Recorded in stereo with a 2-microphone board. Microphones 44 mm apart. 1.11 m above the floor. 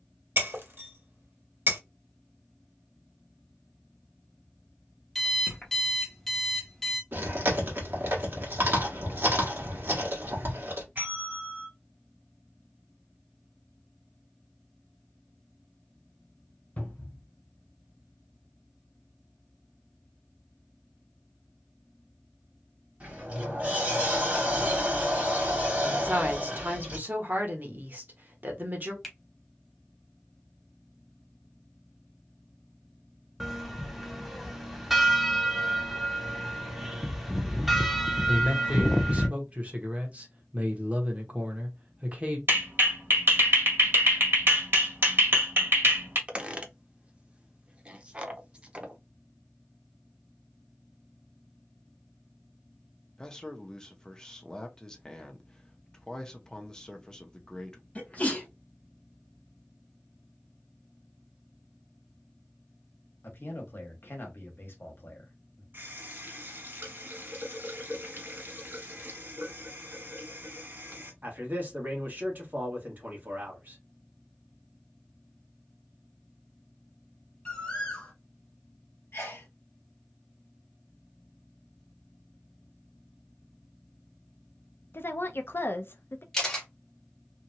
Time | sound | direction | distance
0.4 | breaking glass | 65° right (ahead or behind) | 1.5 m
5.2 | an alarm clock | 5° left (ahead or behind) | 1.1 m
7.1 | chewing | 60° right (ahead or behind) | 1.2 m
10.9 | a bell | 50° right (ahead or behind) | 1.9 m
16.8 | a cupboard door | 35° left (ahead or behind) | 1.8 m
23.0 | a sliding door | 30° right (ahead or behind) | 2.0 m
26.0 | a woman speaking | 50° right (ahead or behind) | 1.1 m
29.0 | a finger snap | centre (ahead or behind) | 0.8 m
33.4 | a bell | 5° right (ahead or behind) | 0.6 m
38.3 | a man speaking | 35° right (ahead or behind) | 1.0 m
42.5 | a clap | 60° right (ahead or behind) | 1.6 m
46.3 | a squeak | 30° right (ahead or behind) | 0.6 m
53.2 | a man speaking | 15° left (ahead or behind) | 0.7 m
58.0 | a sneeze | 35° left (ahead or behind) | 1.6 m
63.2 | a man speaking | 65° left (ahead or behind) | 1.1 m
65.7 | a running tap | 55° right (ahead or behind) | 1.4 m
71.2 | a man speaking | 45° right (ahead or behind) | 1.4 m
77.5 | a bird | 20° left (ahead or behind) | 1.0 m
79.1 | a sneeze | 80° left | 1.0 m
84.9 | a woman speaking | 65° left (ahead or behind) | 0.6 m
86.3 | a camera shutter | 15° left (ahead or behind) | 1.3 m